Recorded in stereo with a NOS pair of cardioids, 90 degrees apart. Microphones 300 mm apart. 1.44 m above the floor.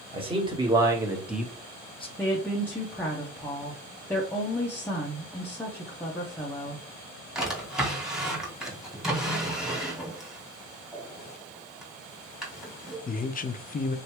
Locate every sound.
0.1 s a man speaking: 20° right, 1.8 m; by 2.1 s 20° left, 0.8 m
2.2 s a woman speaking: 5° left, 0.9 m
7.3 s a drawer: straight ahead, 1.9 m
13.1 s a man speaking: 30° left, 0.6 m